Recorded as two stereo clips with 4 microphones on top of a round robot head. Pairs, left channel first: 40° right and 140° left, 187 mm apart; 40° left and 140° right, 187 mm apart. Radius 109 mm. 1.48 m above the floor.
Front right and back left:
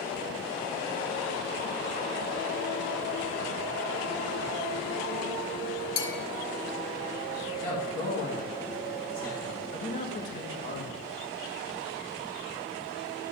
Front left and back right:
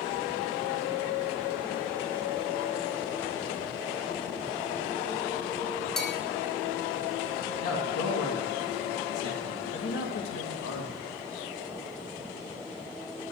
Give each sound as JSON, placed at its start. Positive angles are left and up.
{"t": 6.0, "sound": "a bell", "azimuth_deg": -50, "distance_m": 1.2}
{"t": 7.6, "sound": "a man speaking", "azimuth_deg": 30, "distance_m": 1.8}
{"t": 9.7, "sound": "a man speaking", "azimuth_deg": 10, "distance_m": 1.8}